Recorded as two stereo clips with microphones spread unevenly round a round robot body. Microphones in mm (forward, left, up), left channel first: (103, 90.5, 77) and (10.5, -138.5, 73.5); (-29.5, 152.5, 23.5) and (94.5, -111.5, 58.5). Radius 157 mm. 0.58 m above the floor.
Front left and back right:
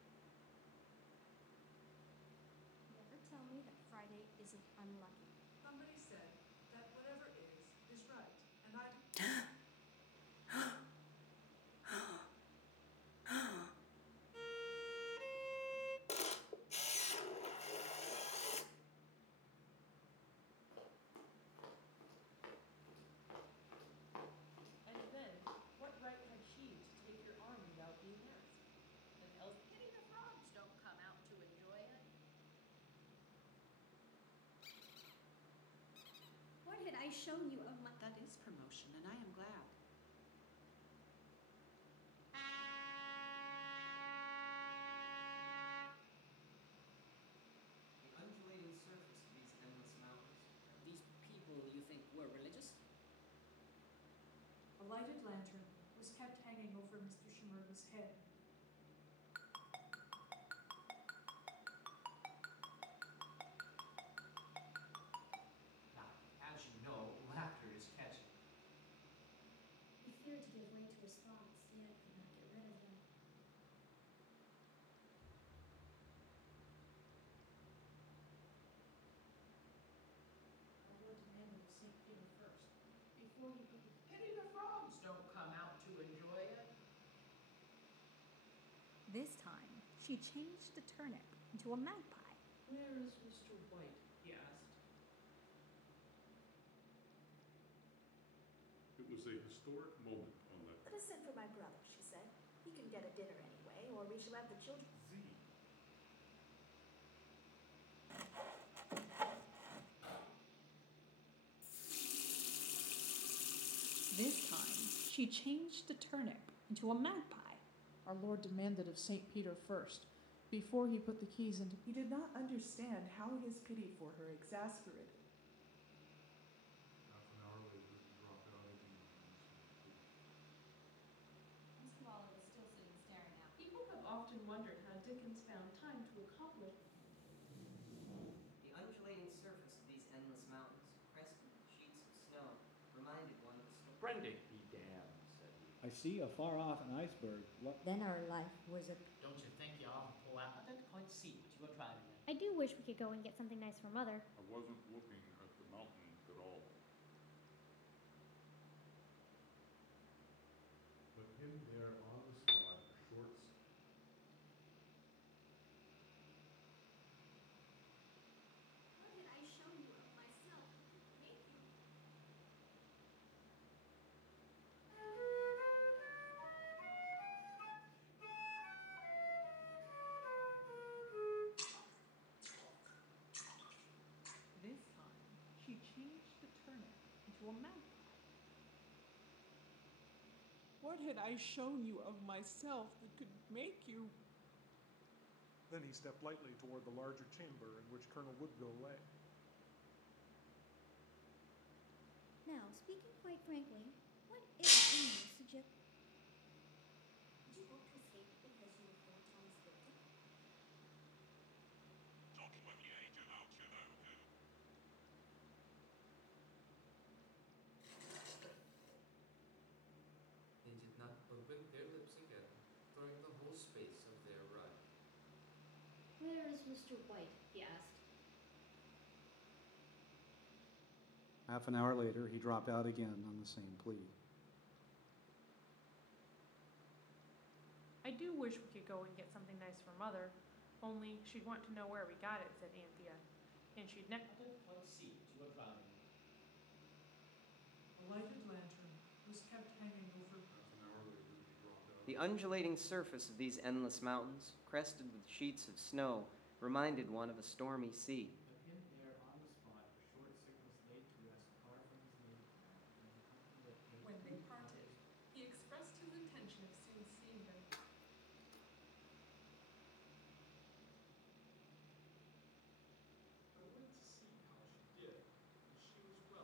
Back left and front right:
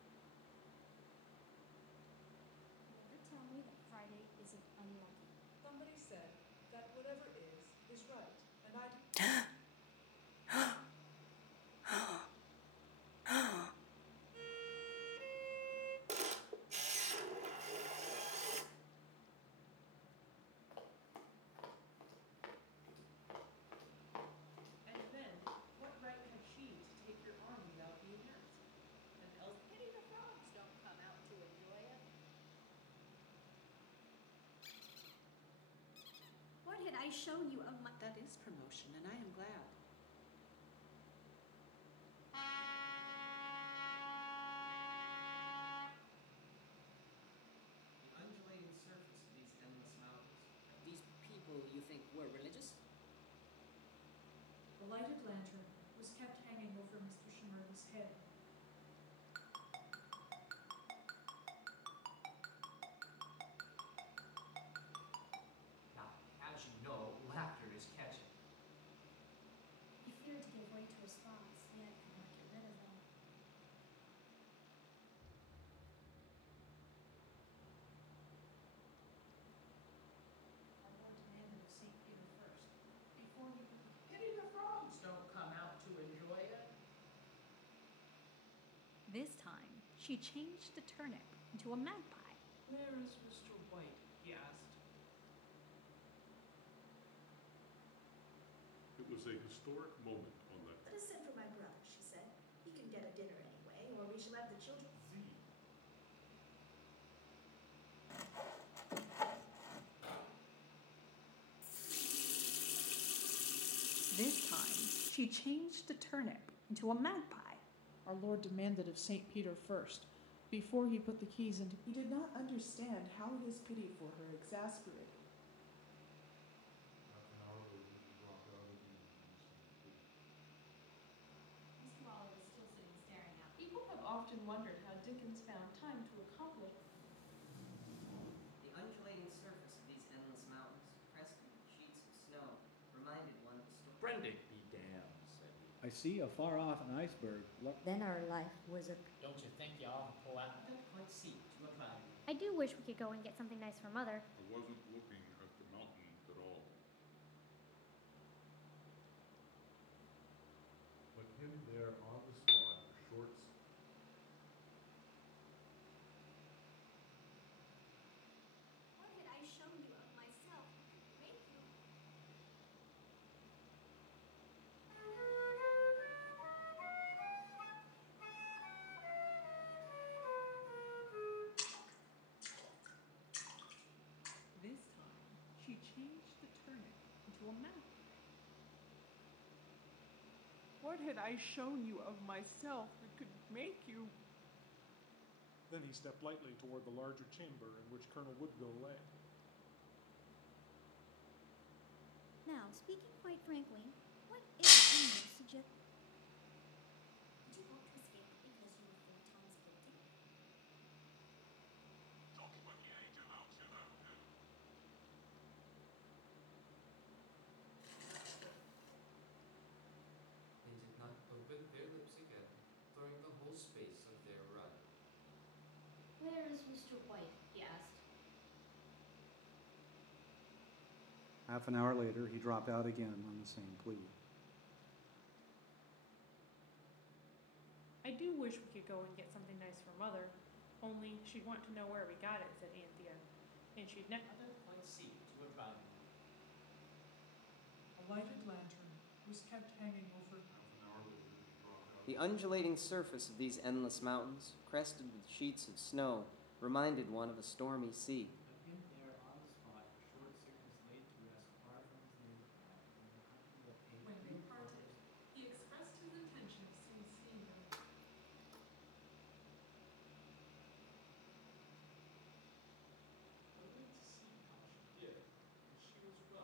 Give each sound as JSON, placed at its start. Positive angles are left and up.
{"t": 2.9, "sound": "a woman speaking", "azimuth_deg": 165, "distance_m": 1.7}
{"t": 5.6, "sound": "a woman speaking", "azimuth_deg": 45, "distance_m": 3.0}
{"t": 9.1, "sound": "a gasp", "azimuth_deg": 110, "distance_m": 0.6}
{"t": 14.3, "sound": "a violin", "azimuth_deg": -25, "distance_m": 0.7}
{"t": 16.1, "sound": "a camera shutter", "azimuth_deg": 5, "distance_m": 0.9}
{"t": 20.7, "sound": "running footsteps", "azimuth_deg": 125, "distance_m": 3.0}
{"t": 24.9, "sound": "a woman speaking", "azimuth_deg": -5, "distance_m": 3.5}
{"t": 29.7, "sound": "a woman speaking", "azimuth_deg": -130, "distance_m": 1.6}
{"t": 34.6, "sound": "a squeak", "azimuth_deg": 65, "distance_m": 1.2}
{"t": 36.6, "sound": "a woman speaking", "azimuth_deg": 110, "distance_m": 1.4}
{"t": 38.0, "sound": "a woman speaking", "azimuth_deg": 70, "distance_m": 1.4}
{"t": 42.3, "sound": "a trumpet", "azimuth_deg": -165, "distance_m": 1.1}
{"t": 48.0, "sound": "a man speaking", "azimuth_deg": 5, "distance_m": 6.0}
{"t": 50.8, "sound": "a man speaking", "azimuth_deg": 85, "distance_m": 1.4}
{"t": 54.8, "sound": "a woman speaking", "azimuth_deg": -10, "distance_m": 5.5}
{"t": 59.4, "sound": "a ringtone", "azimuth_deg": -30, "distance_m": 1.1}
{"t": 65.9, "sound": "a man speaking", "azimuth_deg": 85, "distance_m": 5.5}
{"t": 70.0, "sound": "a woman speaking", "azimuth_deg": 120, "distance_m": 3.0}
{"t": 75.2, "sound": "an explosion", "azimuth_deg": 55, "distance_m": 0.6}
{"t": 80.8, "sound": "a woman speaking", "azimuth_deg": 120, "distance_m": 3.5}
{"t": 84.1, "sound": "a woman speaking", "azimuth_deg": 70, "distance_m": 4.0}
{"t": 89.1, "sound": "a woman speaking", "azimuth_deg": -165, "distance_m": 0.7}
{"t": 92.7, "sound": "a woman speaking", "azimuth_deg": 120, "distance_m": 2.5}
{"t": 99.0, "sound": "a man speaking", "azimuth_deg": 100, "distance_m": 1.5}
{"t": 100.8, "sound": "a woman speaking", "azimuth_deg": -15, "distance_m": 3.0}
{"t": 104.9, "sound": "a man speaking", "azimuth_deg": -65, "distance_m": 2.5}
{"t": 108.1, "sound": "sawing", "azimuth_deg": 175, "distance_m": 0.6}
{"t": 110.0, "sound": "knocking", "azimuth_deg": 100, "distance_m": 5.5}
{"t": 111.6, "sound": "a running tap", "azimuth_deg": 80, "distance_m": 0.9}
{"t": 114.1, "sound": "a woman speaking", "azimuth_deg": -175, "distance_m": 0.8}
{"t": 118.1, "sound": "a woman speaking", "azimuth_deg": 120, "distance_m": 0.6}
{"t": 121.9, "sound": "a woman speaking", "azimuth_deg": 170, "distance_m": 1.2}
{"t": 127.1, "sound": "a man speaking", "azimuth_deg": -135, "distance_m": 2.5}
{"t": 131.8, "sound": "a woman speaking", "azimuth_deg": -40, "distance_m": 4.5}
{"t": 133.6, "sound": "a woman speaking", "azimuth_deg": 105, "distance_m": 3.5}
{"t": 136.8, "sound": "tape being pulled", "azimuth_deg": 140, "distance_m": 3.5}
{"t": 138.6, "sound": "a man speaking", "azimuth_deg": 70, "distance_m": 4.5}
{"t": 144.0, "sound": "a man speaking", "azimuth_deg": 165, "distance_m": 1.7}
{"t": 145.8, "sound": "a man speaking", "azimuth_deg": 115, "distance_m": 0.7}
{"t": 147.8, "sound": "a woman speaking", "azimuth_deg": 100, "distance_m": 0.8}
{"t": 149.2, "sound": "a man speaking", "azimuth_deg": 45, "distance_m": 3.5}
{"t": 150.6, "sound": "a man speaking", "azimuth_deg": -20, "distance_m": 4.5}
{"t": 152.3, "sound": "a woman speaking", "azimuth_deg": 40, "distance_m": 0.6}
{"t": 154.4, "sound": "a man speaking", "azimuth_deg": 150, "distance_m": 1.5}
{"t": 161.2, "sound": "a man speaking", "azimuth_deg": 95, "distance_m": 1.9}
{"t": 162.5, "sound": "a piano", "azimuth_deg": 150, "distance_m": 0.9}
{"t": 169.0, "sound": "a woman speaking", "azimuth_deg": 105, "distance_m": 2.5}
{"t": 174.9, "sound": "a flute", "azimuth_deg": 95, "distance_m": 5.5}
{"t": 181.6, "sound": "a splash", "azimuth_deg": 140, "distance_m": 3.5}
{"t": 184.6, "sound": "a woman speaking", "azimuth_deg": 150, "distance_m": 0.8}
{"t": 190.8, "sound": "a woman speaking", "azimuth_deg": -160, "distance_m": 0.7}
{"t": 195.7, "sound": "a man speaking", "azimuth_deg": 125, "distance_m": 0.8}
{"t": 202.5, "sound": "a woman speaking", "azimuth_deg": 115, "distance_m": 0.8}
{"t": 204.6, "sound": "breaking glass", "azimuth_deg": 135, "distance_m": 1.6}
{"t": 207.4, "sound": "a woman speaking", "azimuth_deg": 155, "distance_m": 2.5}
{"t": 212.3, "sound": "whispering", "azimuth_deg": -140, "distance_m": 0.6}
{"t": 217.8, "sound": "cutlery clinking", "azimuth_deg": 75, "distance_m": 5.0}
{"t": 220.6, "sound": "a man speaking", "azimuth_deg": -100, "distance_m": 3.0}
{"t": 226.2, "sound": "a woman speaking", "azimuth_deg": -55, "distance_m": 1.9}
{"t": 231.5, "sound": "a man speaking", "azimuth_deg": 15, "distance_m": 0.7}
{"t": 238.0, "sound": "a woman speaking", "azimuth_deg": 155, "distance_m": 1.3}
{"t": 244.3, "sound": "a man speaking", "azimuth_deg": 135, "distance_m": 4.0}
{"t": 248.0, "sound": "a woman speaking", "azimuth_deg": 100, "distance_m": 3.5}
{"t": 250.5, "sound": "a man speaking", "azimuth_deg": -80, "distance_m": 2.5}
{"t": 252.1, "sound": "a man speaking", "azimuth_deg": 165, "distance_m": 0.7}
{"t": 258.4, "sound": "a man speaking", "azimuth_deg": 90, "distance_m": 5.0}
{"t": 264.0, "sound": "a woman speaking", "azimuth_deg": -20, "distance_m": 5.0}
{"t": 267.7, "sound": "keys jangling", "azimuth_deg": 15, "distance_m": 1.4}
{"t": 273.6, "sound": "a man speaking", "azimuth_deg": 0, "distance_m": 6.0}